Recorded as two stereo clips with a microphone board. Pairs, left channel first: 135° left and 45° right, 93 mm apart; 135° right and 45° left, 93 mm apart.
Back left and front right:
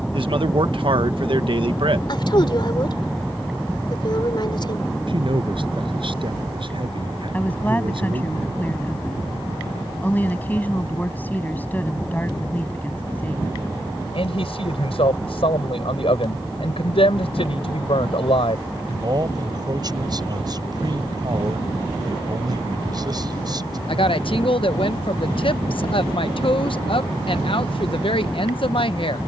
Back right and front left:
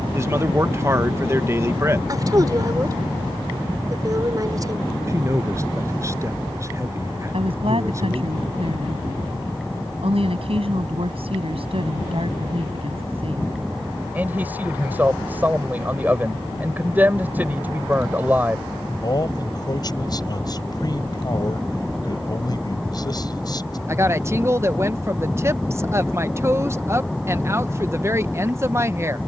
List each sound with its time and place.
0.1 s a man speaking: 15° right
2.1 s a woman speaking: 95° left
5.1 s a man speaking: 15° right
7.3 s a woman speaking: 60° left
14.1 s a man speaking: 115° left
19.0 s a man speaking: 90° right
23.9 s a woman speaking: 110° left